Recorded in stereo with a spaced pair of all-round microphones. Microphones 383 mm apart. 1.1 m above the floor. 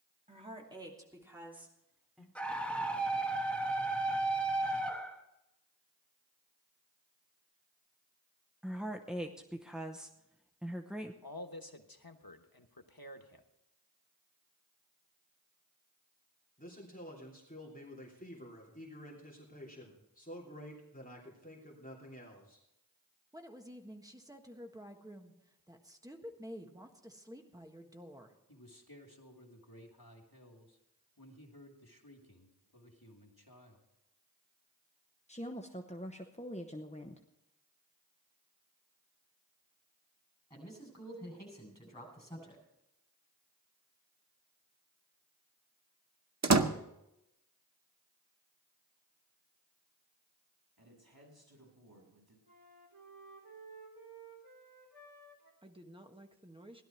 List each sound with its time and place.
0.3 s a woman speaking: 15° right (ahead or behind), 2.5 m; by 2.2 s centre (ahead or behind), 3.5 m
2.4 s a scream: 5° left (ahead or behind), 1.2 m
8.6 s a woman speaking: centre (ahead or behind), 0.8 m
11.2 s a man speaking: 70° left (ahead or behind), 1.2 m
16.6 s a man speaking: 25° left (ahead or behind), 3 m
23.3 s a woman speaking: 10° right (ahead or behind), 1.5 m
28.5 s a man speaking: 80° left, 2.5 m
35.3 s a woman speaking: 20° left (ahead or behind), 0.8 m
40.5 s a man speaking: 10° left (ahead or behind), 8 m
46.4 s a door slam: 45° right (ahead or behind), 0.8 m
50.8 s a man speaking: 80° right, 7 m
52.5 s a flute: 70° right (ahead or behind), 3 m
55.6 s a woman speaking: 15° right (ahead or behind), 1.2 m